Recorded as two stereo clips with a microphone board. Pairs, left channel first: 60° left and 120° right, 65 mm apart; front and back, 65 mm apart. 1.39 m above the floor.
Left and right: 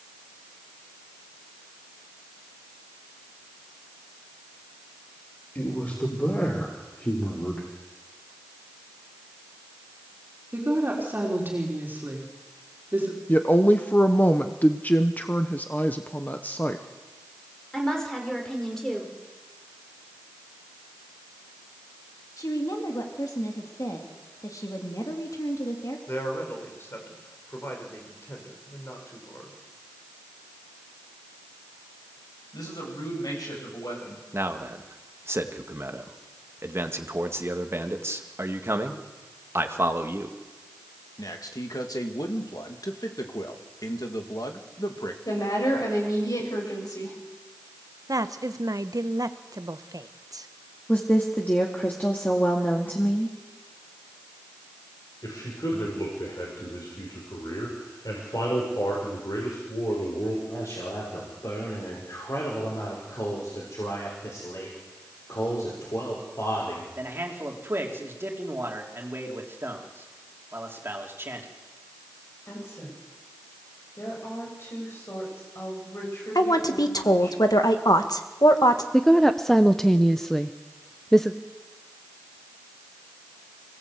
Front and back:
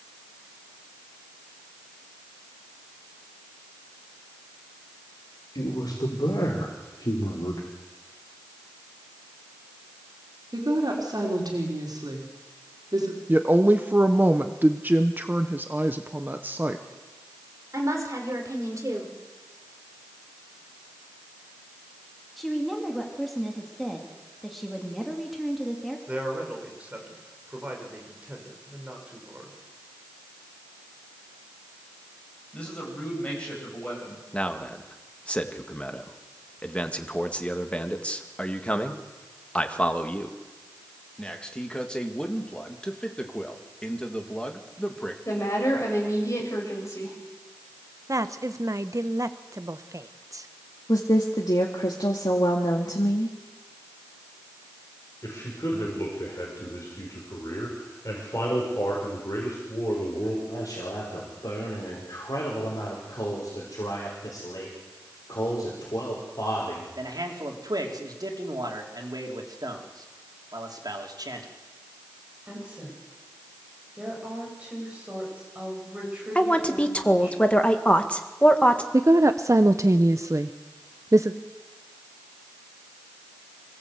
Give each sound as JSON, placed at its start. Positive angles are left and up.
{"t": 5.5, "sound": "a man speaking", "azimuth_deg": 0, "distance_m": 4.0}
{"t": 10.5, "sound": "a woman speaking", "azimuth_deg": 180, "distance_m": 4.0}
{"t": 13.3, "sound": "a woman speaking", "azimuth_deg": 120, "distance_m": 1.0}
{"t": 17.7, "sound": "a woman speaking", "azimuth_deg": 140, "distance_m": 4.5}
{"t": 22.4, "sound": "a woman speaking", "azimuth_deg": 90, "distance_m": 2.5}
{"t": 26.1, "sound": "a man speaking", "azimuth_deg": 110, "distance_m": 5.0}
{"t": 32.5, "sound": "a man speaking", "azimuth_deg": 70, "distance_m": 9.5}
{"t": 34.3, "sound": "a man speaking", "azimuth_deg": -75, "distance_m": 1.7}
{"t": 41.2, "sound": "a man speaking", "azimuth_deg": 75, "distance_m": 2.5}
{"t": 45.2, "sound": "a woman speaking", "azimuth_deg": 45, "distance_m": 8.0}
{"t": 48.1, "sound": "a woman speaking", "azimuth_deg": -145, "distance_m": 1.1}
{"t": 50.9, "sound": "a woman speaking", "azimuth_deg": -5, "distance_m": 2.0}
{"t": 55.2, "sound": "a man speaking", "azimuth_deg": 40, "distance_m": 5.5}
{"t": 60.5, "sound": "a man speaking", "azimuth_deg": 25, "distance_m": 5.0}
{"t": 67.0, "sound": "a man speaking", "azimuth_deg": -175, "distance_m": 3.0}
{"t": 72.5, "sound": "a woman speaking", "azimuth_deg": 110, "distance_m": 8.5}
{"t": 76.3, "sound": "a woman speaking", "azimuth_deg": 70, "distance_m": 1.7}
{"t": 78.9, "sound": "a woman speaking", "azimuth_deg": 145, "distance_m": 0.7}